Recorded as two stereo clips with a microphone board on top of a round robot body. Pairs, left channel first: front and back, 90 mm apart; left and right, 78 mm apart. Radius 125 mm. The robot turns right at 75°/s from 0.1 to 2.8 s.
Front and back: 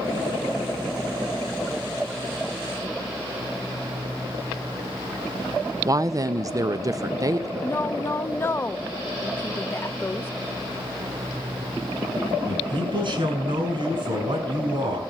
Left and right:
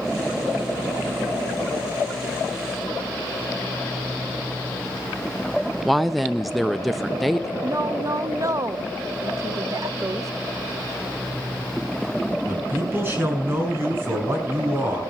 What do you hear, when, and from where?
5.8 s a woman speaking: straight behind, 0.7 m
7.6 s a woman speaking: 55° right, 1.2 m
12.5 s a man speaking: 150° right, 6 m